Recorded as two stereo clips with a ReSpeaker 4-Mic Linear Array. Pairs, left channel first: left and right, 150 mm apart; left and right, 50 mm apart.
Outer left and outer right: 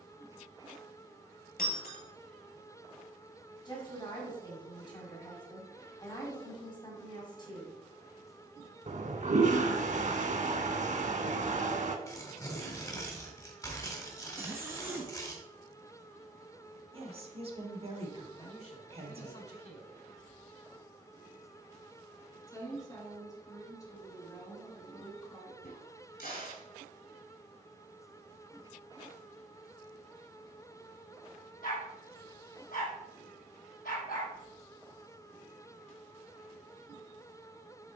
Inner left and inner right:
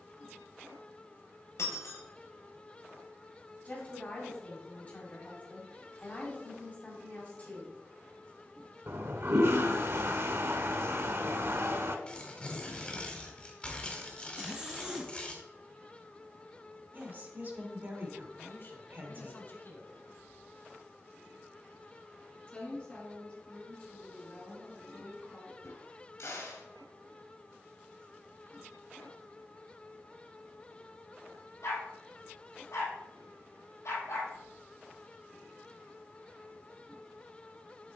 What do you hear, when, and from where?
1.6 s breaking glass: 80° left, 1.6 m
3.6 s a woman speaking: 30° left (ahead or behind), 1.9 m
8.9 s a toilet flushing: 55° right (ahead or behind), 0.6 m
12.1 s tearing paper: 25° left (ahead or behind), 1.2 m
14.4 s a zipper: 15° right (ahead or behind), 1.0 m
16.9 s a woman speaking: 40° right (ahead or behind), 1.2 m
18.4 s a man speaking: 50° left (ahead or behind), 1.6 m
22.5 s a woman speaking: 25° left (ahead or behind), 2 m
25.6 s a crack: 70° left (ahead or behind), 1.5 m
31.6 s a dog barking: 80° left, 3 m